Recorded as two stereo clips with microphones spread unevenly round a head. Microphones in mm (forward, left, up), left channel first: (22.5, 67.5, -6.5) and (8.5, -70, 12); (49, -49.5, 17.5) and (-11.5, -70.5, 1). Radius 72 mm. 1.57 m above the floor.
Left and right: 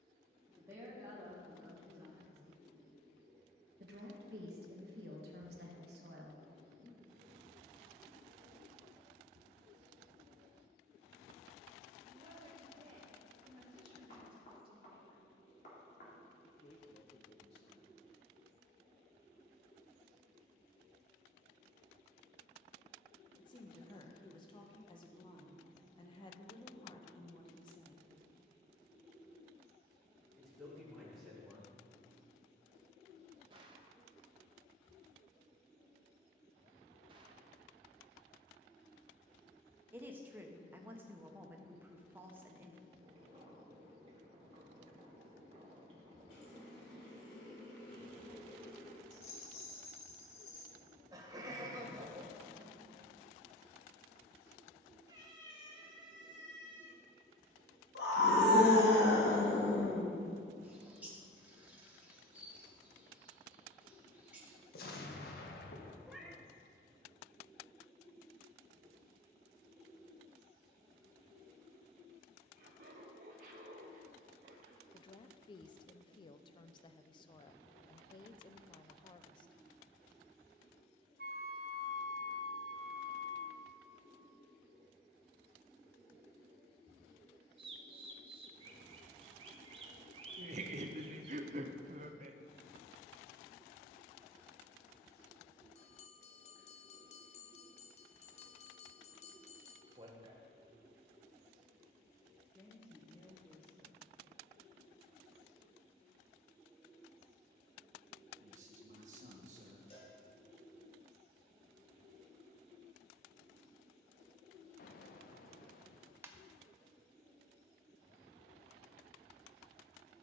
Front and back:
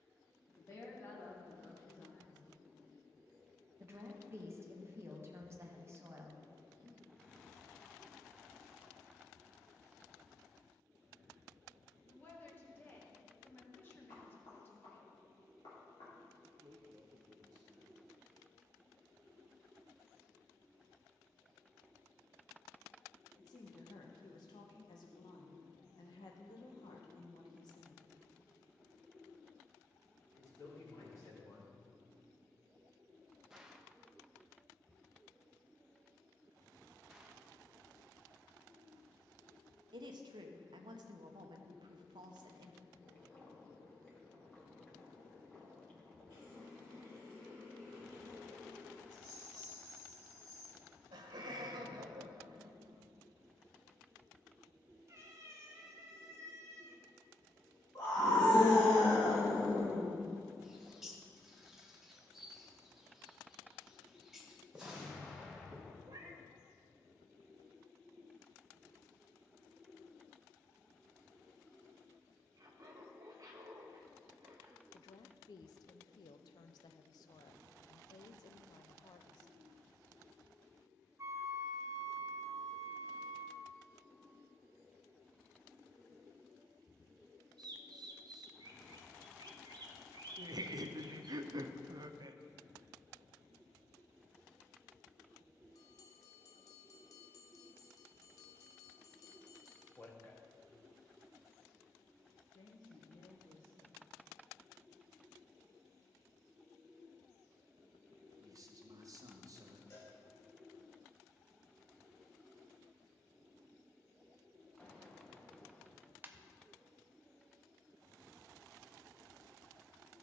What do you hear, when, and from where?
0.5 s a woman speaking: 25° right, 2.0 m
3.8 s a woman speaking: 115° right, 1.8 m
6.7 s breathing: 140° left, 1.9 m
12.1 s a woman speaking: 40° right, 2 m
14.1 s knocking: 55° left, 3 m
16.4 s a man speaking: 135° left, 0.7 m
23.4 s a woman speaking: 25° left, 1.3 m
30.4 s a man speaking: 5° right, 3.5 m
33.5 s a gunshot: 70° right, 0.9 m
39.9 s a woman speaking: 170° right, 0.9 m
42.9 s boiling: 45° right, 2.5 m
46.3 s a running tap: 75° left, 3.5 m
49.1 s a rattle: 105° left, 2 m
50.7 s laughter: 160° right, 1.4 m
55.1 s a cat meowing: 125° right, 1.3 m
58.0 s a scream: 75° left, 2.5 m
60.6 s a bird: 50° right, 1.1 m
64.7 s an explosion: 105° left, 1.0 m
66.0 s a cat meowing: 170° right, 1.0 m
72.6 s laughter: 130° right, 0.9 m
74.9 s a woman speaking: 25° left, 0.5 m
81.2 s a flute: 130° right, 0.7 m
87.6 s a bird: 150° right, 0.9 m
90.4 s laughter: 140° right, 0.6 m
95.8 s a bell: 40° left, 0.6 m
100.0 s a man speaking: 35° right, 1.4 m
102.5 s a woman speaking: 10° left, 1.1 m
108.4 s a man speaking: 130° right, 1.5 m
109.9 s a cowbell: 35° left, 2 m
114.8 s an explosion: 75° left, 0.7 m
116.2 s a ringtone: 110° right, 0.6 m